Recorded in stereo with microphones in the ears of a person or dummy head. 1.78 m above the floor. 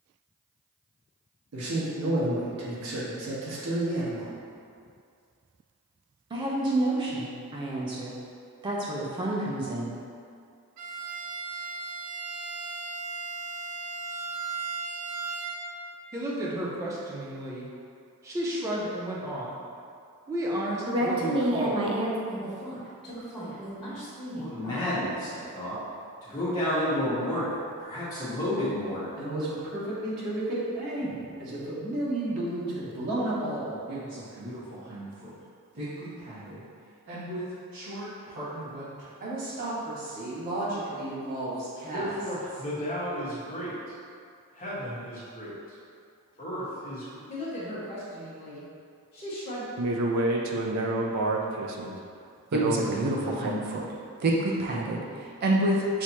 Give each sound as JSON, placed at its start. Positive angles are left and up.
{"t": 1.5, "sound": "a man speaking", "side_deg": -85, "distance_m": 1.4}
{"t": 6.3, "sound": "a woman speaking", "side_deg": -25, "distance_m": 0.8}
{"t": 10.8, "sound": "a violin", "side_deg": -50, "distance_m": 0.6}
{"t": 16.1, "sound": "a woman speaking", "side_deg": -15, "distance_m": 0.6}
{"t": 20.9, "sound": "a woman speaking", "side_deg": -30, "distance_m": 0.8}
{"t": 22.3, "sound": "a woman speaking", "side_deg": 5, "distance_m": 1.6}
{"t": 24.4, "sound": "a man speaking", "side_deg": 25, "distance_m": 1.4}
{"t": 29.2, "sound": "a man speaking", "side_deg": -45, "distance_m": 1.7}
{"t": 33.9, "sound": "a woman speaking", "side_deg": -70, "distance_m": 1.6}
{"t": 39.2, "sound": "a woman speaking", "side_deg": -40, "distance_m": 1.4}
{"t": 41.9, "sound": "a man speaking", "side_deg": 35, "distance_m": 1.3}
{"t": 47.3, "sound": "a woman speaking", "side_deg": 30, "distance_m": 1.1}
{"t": 49.8, "sound": "a man speaking", "side_deg": -80, "distance_m": 0.6}
{"t": 52.5, "sound": "a woman speaking", "side_deg": -50, "distance_m": 0.7}